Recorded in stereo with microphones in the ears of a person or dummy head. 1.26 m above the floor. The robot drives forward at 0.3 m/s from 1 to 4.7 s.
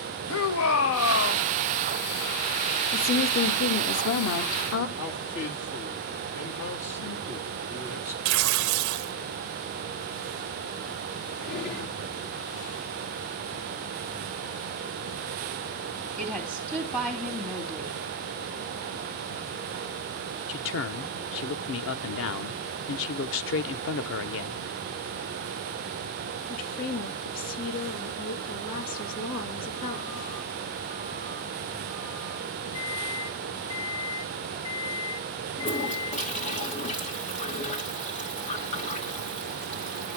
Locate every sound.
0.3 s a shout: 85° left, 1.1 m
2.9 s a woman speaking: 50° left (ahead or behind), 1.2 m; by 4.9 s 75° left (ahead or behind), 1.0 m
5.0 s a man speaking: 65° left (ahead or behind), 1.7 m
8.2 s tearing paper: 75° right (ahead or behind), 0.6 m
11.4 s a drawer: 75° left (ahead or behind), 6.5 m
16.2 s a woman speaking: 15° left (ahead or behind), 2.5 m
20.5 s a man speaking: 65° left (ahead or behind), 0.7 m
26.5 s a woman speaking: 50° left (ahead or behind), 1.9 m
32.7 s a microwave: 35° left (ahead or behind), 2.5 m
35.6 s a toilet flushing: 40° left (ahead or behind), 1.7 m